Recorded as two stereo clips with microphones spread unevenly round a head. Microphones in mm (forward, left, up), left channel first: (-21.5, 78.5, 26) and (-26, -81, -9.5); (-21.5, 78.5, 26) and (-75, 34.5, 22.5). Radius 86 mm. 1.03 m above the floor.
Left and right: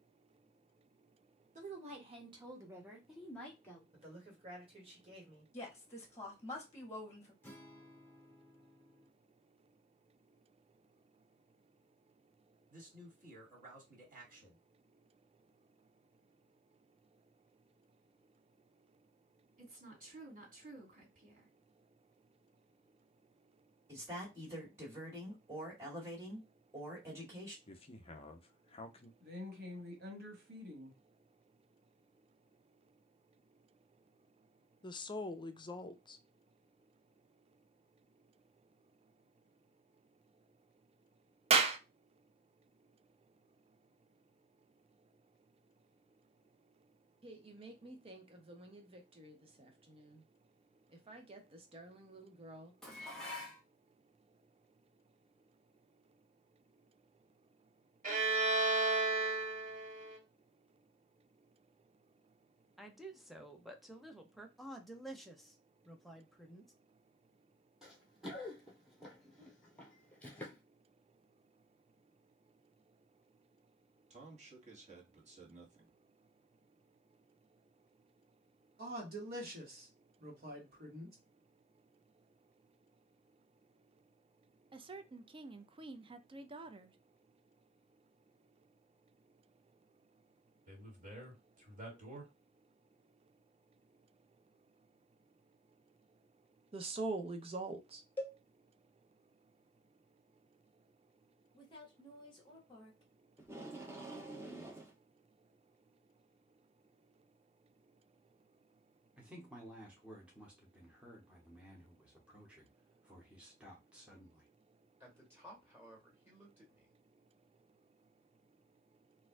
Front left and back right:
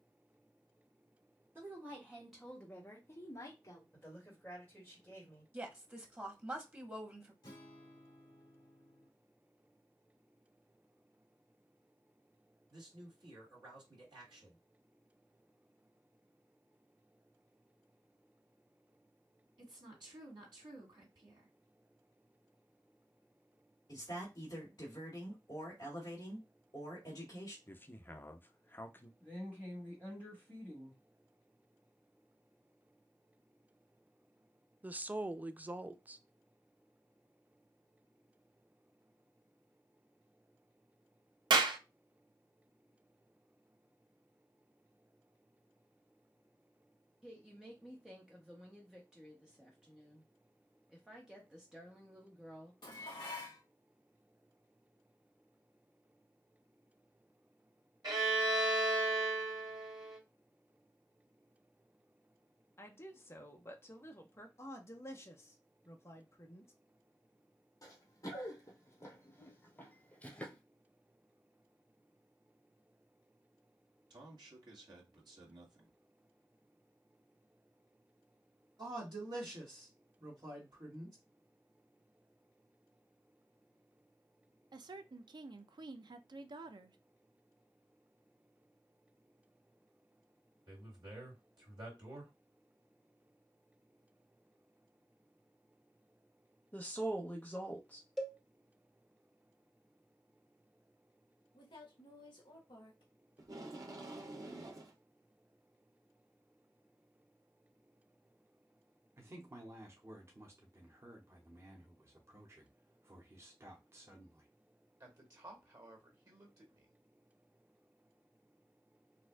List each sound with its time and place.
1.6 s a woman speaking: 85° right, 1.2 m; by 3.8 s 10° left, 1.3 m
3.9 s a man speaking: 40° right, 1.7 m
5.5 s a woman speaking: 165° left, 1.1 m
7.4 s a guitar: 15° left, 1.0 m
12.7 s a man speaking: 125° right, 2 m
19.6 s a woman speaking: 120° right, 2.5 m
23.9 s a woman speaking: 15° right, 2 m
27.7 s a man speaking: 55° left, 0.5 m
29.2 s a woman speaking: 70° right, 1.6 m
34.8 s a woman speaking: 155° left, 0.5 m
41.5 s a clap: 145° right, 0.6 m
47.2 s a woman speaking: 65° right, 0.8 m
52.8 s dishes clattering: straight ahead, 0.9 m
58.0 s a violin: 125° right, 2 m
62.8 s a woman speaking: 15° right, 0.5 m
64.6 s a man speaking: 10° right, 0.6 m
67.8 s running footsteps: 5° left, 1.7 m; by 70.6 s 95° left, 1.1 m
74.1 s a man speaking: 130° right, 1.6 m
78.8 s a man speaking: 110° right, 1.5 m
84.7 s a woman speaking: 145° right, 0.5 m
90.7 s a man speaking: 125° right, 2 m
96.7 s a woman speaking: 40° right, 0.6 m
98.2 s a cowbell: 125° left, 0.7 m
101.5 s a woman speaking: 20° left, 1.2 m
103.4 s tape being pulled: 155° right, 1.0 m
109.2 s a man speaking: 160° right, 1.0 m
115.0 s a man speaking: 160° right, 1.8 m